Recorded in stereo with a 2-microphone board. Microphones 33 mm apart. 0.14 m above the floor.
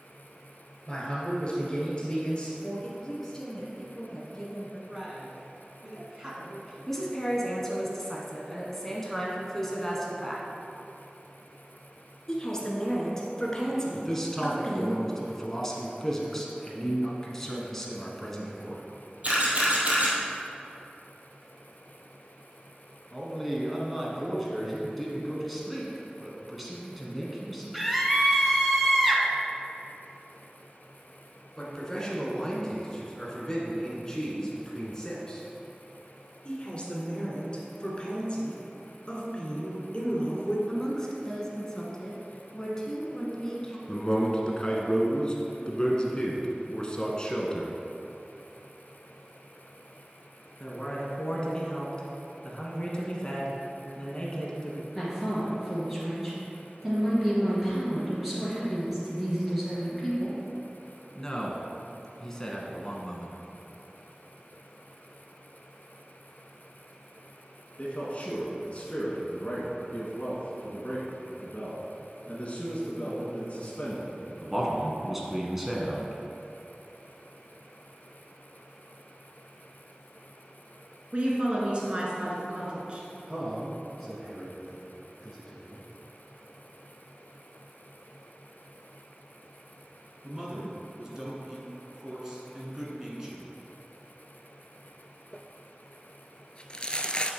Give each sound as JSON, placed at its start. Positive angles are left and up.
{"t": 0.9, "sound": "a man speaking", "side_deg": 20, "distance_m": 1.8}
{"t": 2.8, "sound": "a woman speaking", "side_deg": 15, "distance_m": 1.3}
{"t": 4.9, "sound": "a man speaking", "side_deg": -15, "distance_m": 1.4}
{"t": 6.9, "sound": "a woman speaking", "side_deg": 10, "distance_m": 1.0}
{"t": 12.3, "sound": "a woman speaking", "side_deg": 20, "distance_m": 1.5}
{"t": 13.9, "sound": "a man speaking", "side_deg": 15, "distance_m": 1.2}
{"t": 19.2, "sound": "a camera shutter", "side_deg": -50, "distance_m": 1.8}
{"t": 23.1, "sound": "a man speaking", "side_deg": 0, "distance_m": 1.3}
{"t": 27.7, "sound": "a scream", "side_deg": 0, "distance_m": 1.1}
{"t": 31.6, "sound": "a man speaking", "side_deg": 20, "distance_m": 2.0}
{"t": 36.5, "sound": "a woman speaking", "side_deg": 30, "distance_m": 1.7}
{"t": 40.7, "sound": "a woman speaking", "side_deg": 20, "distance_m": 1.3}
{"t": 43.9, "sound": "a man speaking", "side_deg": 30, "distance_m": 1.2}
{"t": 50.6, "sound": "a man speaking", "side_deg": 30, "distance_m": 1.4}
{"t": 55.0, "sound": "a woman speaking", "side_deg": -10, "distance_m": 2.5}
{"t": 61.1, "sound": "a man speaking", "side_deg": 15, "distance_m": 1.1}
{"t": 67.8, "sound": "a man speaking", "side_deg": 35, "distance_m": 1.3}
{"t": 74.4, "sound": "a man speaking", "side_deg": -5, "distance_m": 1.1}
{"t": 81.1, "sound": "a woman speaking", "side_deg": -30, "distance_m": 1.5}
{"t": 83.3, "sound": "a man speaking", "side_deg": -10, "distance_m": 1.6}
{"t": 90.2, "sound": "a man speaking", "side_deg": -20, "distance_m": 1.6}
{"t": 95.3, "sound": "crumpling", "side_deg": 30, "distance_m": 0.5}